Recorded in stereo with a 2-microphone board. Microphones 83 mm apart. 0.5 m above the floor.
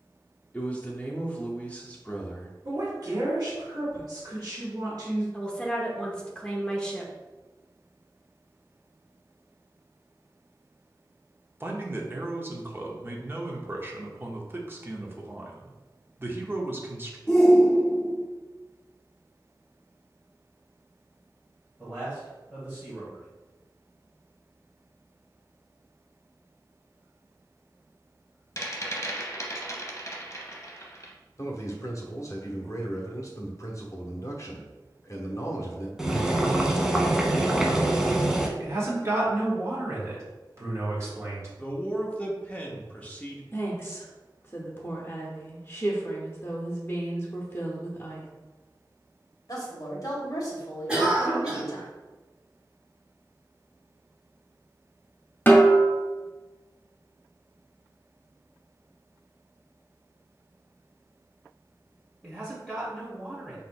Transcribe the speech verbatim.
It was the name of Louise's brother. For what garish purpose could she want to... I will set out at once to claim my ship. Finding that arrows and club made no impression upon the thick skin of the lion, the hero was constrained. The last of the sea rovers. Some of these principles have even greater evidence than the principle of induction, and the knowledge of it. It hasn't got no water in it, Bruno explained. The War of the Pen proceeded. Thanks, said the poor Abbe, shivering as though his veins were filled with iron. Thus the Lord dealt mercifully in the time. It hasn't got no water in it.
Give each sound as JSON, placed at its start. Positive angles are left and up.
{"t": 0.5, "sound": "a man speaking", "side_deg": 15, "distance_m": 0.8}
{"t": 2.6, "sound": "a woman speaking", "side_deg": -55, "distance_m": 1.6}
{"t": 5.3, "sound": "a woman speaking", "side_deg": 10, "distance_m": 0.9}
{"t": 11.6, "sound": "a man speaking", "side_deg": -30, "distance_m": 0.8}
{"t": 17.3, "sound": "a shout", "side_deg": 10, "distance_m": 0.8}
{"t": 21.8, "sound": "a man speaking", "side_deg": -20, "distance_m": 2.0}
{"t": 28.6, "sound": "a rattle", "side_deg": 40, "distance_m": 0.7}
{"t": 31.4, "sound": "a man speaking", "side_deg": 40, "distance_m": 0.9}
{"t": 36.0, "sound": "boiling", "side_deg": -5, "distance_m": 0.7}
{"t": 38.6, "sound": "a man speaking", "side_deg": -40, "distance_m": 1.5}
{"t": 41.6, "sound": "a man speaking", "side_deg": 20, "distance_m": 0.8}
{"t": 43.5, "sound": "a woman speaking", "side_deg": 25, "distance_m": 0.8}
{"t": 49.5, "sound": "a man speaking", "side_deg": 45, "distance_m": 1.6}
{"t": 50.9, "sound": "a cough", "side_deg": -10, "distance_m": 1.7}
{"t": 55.5, "sound": "a snare drum", "side_deg": 25, "distance_m": 0.7}
{"t": 62.2, "sound": "a man speaking", "side_deg": -15, "distance_m": 1.1}